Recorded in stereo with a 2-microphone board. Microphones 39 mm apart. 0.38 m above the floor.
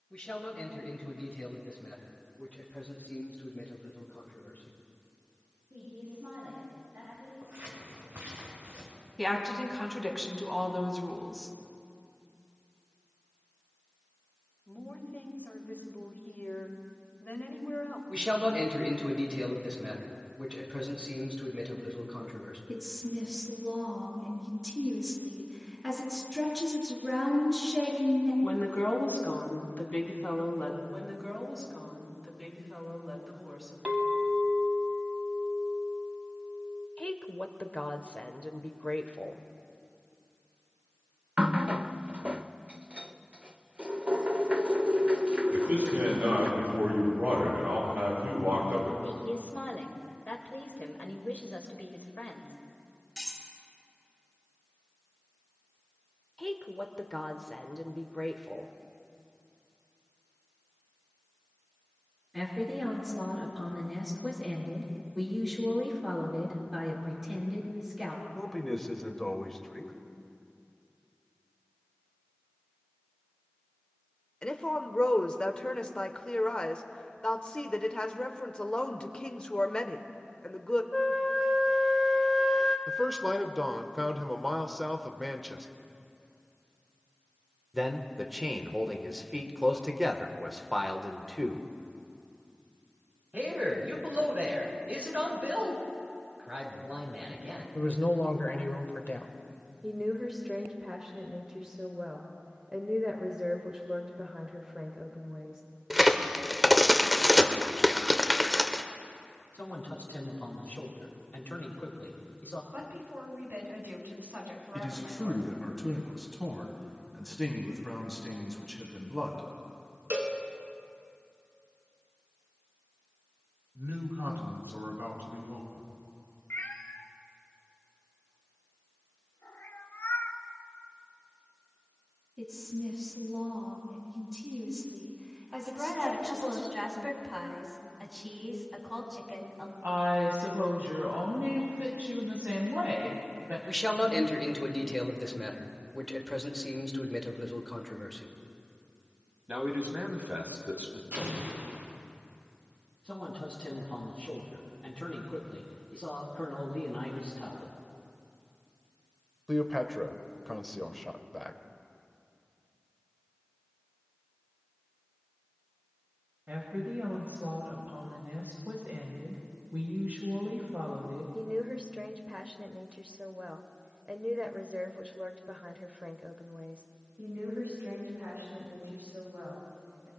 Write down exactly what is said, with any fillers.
We shall not enter into a detail of this matter, which at present seems to admit of little controversy. He acted in contradiction to all those rules. More things are visible here than anywhere else. We shall not enter into a detail of this matter, which at present seems to admit of little controversy. It sniffs long and continuously as it stretches its round, shaggy neck. When the girl was gone, the big fellow led. When the girl was gone, the big fellow led the horse. Take what the gods send and be grateful. If this can not before you brought it, I'll have you locked up. He is smiling. That pleased him, and he wishes us to be his friends. Take what the gods send and be grateful. After the onslaught upon the nest was ended, we usually followed it by a pretended scout. Grumpiness isn't always strength. And if on rose thou turnest thy clear eyes, thou'lt see that it has reference alone to kings who are many, and the good. The first light of dawn found him a mile south of Manchester. Then the chain holding his feet close together was filed in two. Here, you below there, is it on Bill? Cried the blind man again. There was no longer any room for doubt. He knew her strange, passionate nature so well, and knew that reserve which lurked behind her frank, open ways. Someone touched him upon the shoulder, and turning quickly, he saw. But before we bid adieu to the subject of our. It is true that her tunic was torn, and stained with brown stains which had been blood. New continents are about to be opened. It sniffs long and continuously as it spread out a couple of Strasbourg pies, a cheese, a cold chicken, a... I suppose your own name fits you in the same way. But we shall not enter into a detail of this matter, which at present seems to admit of little controversy. Now it is manifest that... Someone touched him upon the shoulder, and turning quickly, he saw Colonel Leonidas Talbot. Cleopatra, Conseil shot back. After the onslaught upon the nest was ended, we usually followed it. He knew her strange, passionate nature so well, and knew that reserve which lurked behind her frank, open ways. He knew her strange, passionate nature so well,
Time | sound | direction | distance
0.1 | a man speaking | 15° left (ahead or behind) | 4.5 m
5.7 | a woman speaking | 65° right (ahead or behind) | 6.5 m
7.4 | scissors | 55° right (ahead or behind) | 5.5 m
9.2 | a woman speaking | 5° left (ahead or behind) | 2.5 m
14.7 | a woman speaking | 45° left (ahead or behind) | 1.9 m
18.1 | a man speaking | 25° right (ahead or behind) | 3.5 m
22.7 | a woman speaking | centre (ahead or behind) | 5 m
28.4 | a woman speaking | 40° left (ahead or behind) | 3 m
30.9 | a woman speaking | 10° right (ahead or behind) | 4.5 m
33.9 | a clink | 30° right (ahead or behind) | 1.7 m
37.0 | a woman speaking | 30° left (ahead or behind) | 1.0 m
41.4 | a running tap | 30° right (ahead or behind) | 0.5 m
45.5 | a man speaking | 55° right (ahead or behind) | 7 m
49.0 | a woman speaking | 40° left (ahead or behind) | 1.6 m
53.2 | cutlery clinking | 5° right (ahead or behind) | 5 m
56.4 | a woman speaking | 20° left (ahead or behind) | 0.9 m
62.3 | a woman speaking | 10° right (ahead or behind) | 5 m
68.3 | a man speaking | 5° left (ahead or behind) | 1.7 m
74.4 | a woman speaking | 25° left (ahead or behind) | 0.9 m
80.9 | a flute | 15° left (ahead or behind) | 1.2 m
82.9 | a man speaking | 10° right (ahead or behind) | 1.0 m
87.7 | a man speaking | 15° right (ahead or behind) | 1.0 m
93.3 | a man speaking | 35° right (ahead or behind) | 4.5 m
97.7 | a man speaking | 40° left (ahead or behind) | 1.2 m
99.8 | a woman speaking | 20° right (ahead or behind) | 1.3 m
105.9 | a crack | 5° right (ahead or behind) | 0.8 m
109.5 | a man speaking | 35° left (ahead or behind) | 3.5 m
112.7 | a woman speaking | 45° right (ahead or behind) | 3.5 m
114.7 | a man speaking | 5° left (ahead or behind) | 2 m
120.1 | a cowbell | 60° right (ahead or behind) | 2.5 m
123.8 | a man speaking | 70° right (ahead or behind) | 4 m
126.5 | a cat meowing | 70° left (ahead or behind) | 1.2 m
132.4 | a woman speaking | 5° right (ahead or behind) | 2.5 m
135.7 | a woman speaking | 10° right (ahead or behind) | 3.5 m
139.8 | a woman speaking | 55° right (ahead or behind) | 2.5 m
143.7 | a man speaking | 15° left (ahead or behind) | 1.5 m
149.5 | a man speaking | 40° right (ahead or behind) | 2 m
151.1 | an explosion | 60° right (ahead or behind) | 4.5 m
153.0 | a man speaking | 25° left (ahead or behind) | 2.5 m
159.5 | a man speaking | centre (ahead or behind) | 1.1 m
166.5 | a woman speaking | 55° right (ahead or behind) | 2 m
171.3 | a woman speaking | 25° right (ahead or behind) | 1.0 m
177.2 | a woman speaking | 80° right | 7 m